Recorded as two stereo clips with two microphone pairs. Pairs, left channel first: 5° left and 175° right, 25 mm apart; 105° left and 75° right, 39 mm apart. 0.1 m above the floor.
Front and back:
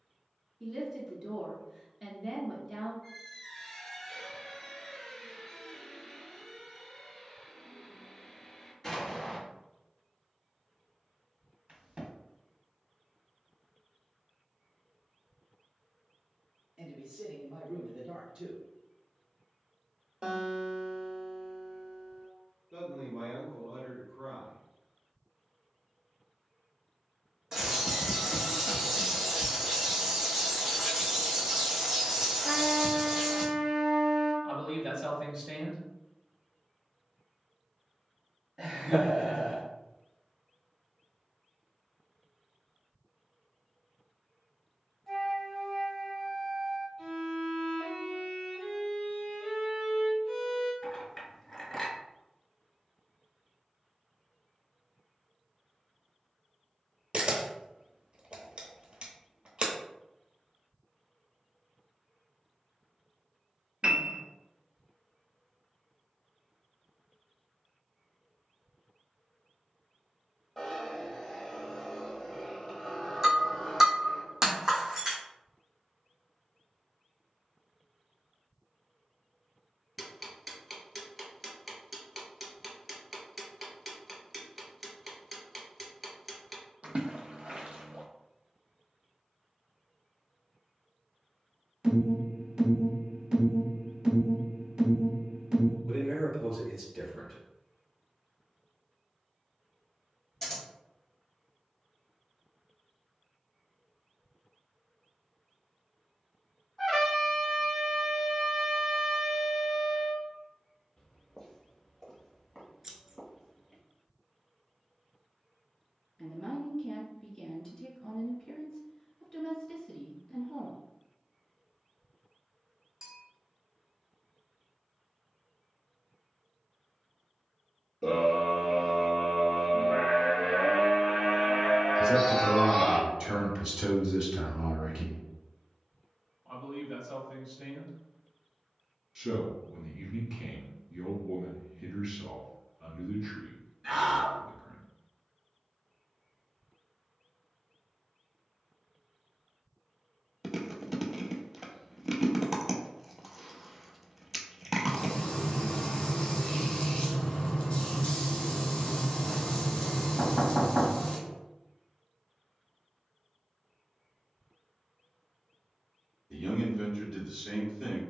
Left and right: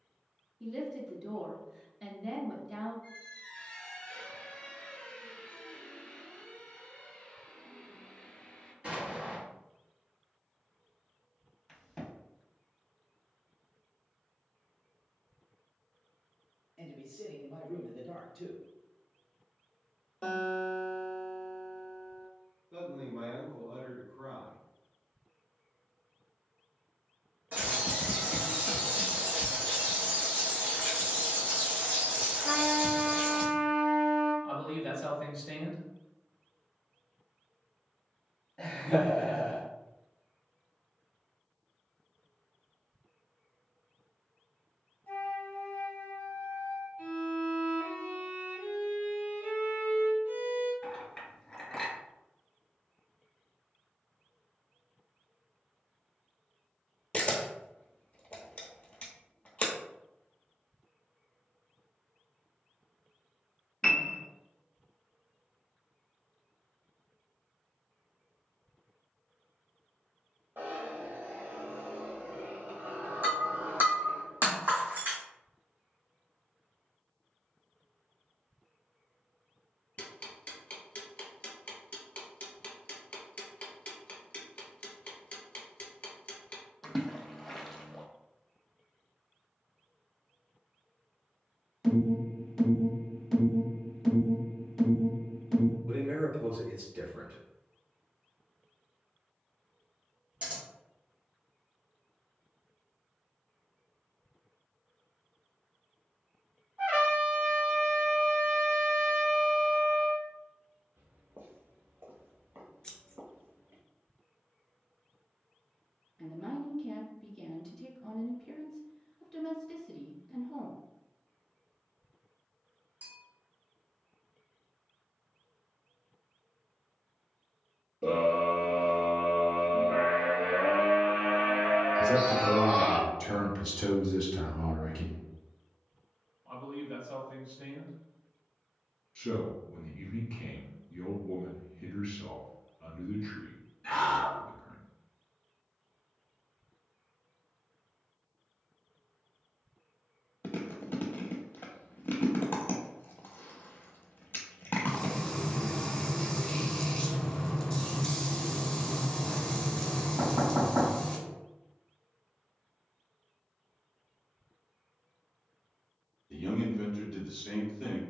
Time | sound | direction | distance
0.6 | a woman speaking | 140° right | 1.2 m
3.0 | a squeak | 70° left | 0.6 m
8.8 | an explosion | 65° right | 1.7 m
11.7 | a crack | 170° right | 1.5 m
16.8 | a man speaking | 155° right | 1.4 m
20.2 | a guitar | 165° left | 1.1 m
22.7 | a man speaking | 105° right | 1.4 m
27.5 | a bird | 110° right | 1.2 m
32.4 | a trumpet | 105° right | 0.7 m
34.4 | a man speaking | 165° right | 1.8 m
38.6 | laughter | 150° left | 1.5 m
45.1 | a flute | 90° left | 0.7 m
47.0 | a violin | 95° right | 2.0 m
50.8 | a clink | 60° left | 1.1 m
57.1 | a camera shutter | 155° left | 0.8 m
63.8 | a piano | 175° left | 0.9 m
70.6 | a zipper | 75° right | 1.1 m
73.2 | breaking glass | 105° right | 1.7 m
80.0 | ticking | 100° left | 0.9 m
86.8 | a splash | 170° right | 0.6 m
91.8 | an alarm | 165° right | 1.8 m
95.8 | a man speaking | 90° right | 1.5 m
100.4 | scissors | 70° right | 1.4 m
106.8 | a trumpet | 75° right | 1.5 m
111.0 | footsteps | 80° right | 0.8 m
112.8 | scissors | 145° left | 0.6 m
116.2 | a woman speaking | 55° left | 1.3 m
123.0 | a bell | 110° right | 1.0 m
128.0 | a scream | 60° right | 1.7 m
132.0 | a man speaking | 160° right | 1.9 m
136.4 | a man speaking | 130° right | 1.8 m
139.2 | a man speaking | 120° left | 1.2 m
143.8 | a scream | 130° left | 1.4 m
150.4 | chewing | 100° left | 0.6 m
154.9 | frying | 35° left | 0.8 m
160.2 | knocking | 85° right | 2.0 m
166.3 | a man speaking | 145° right | 1.6 m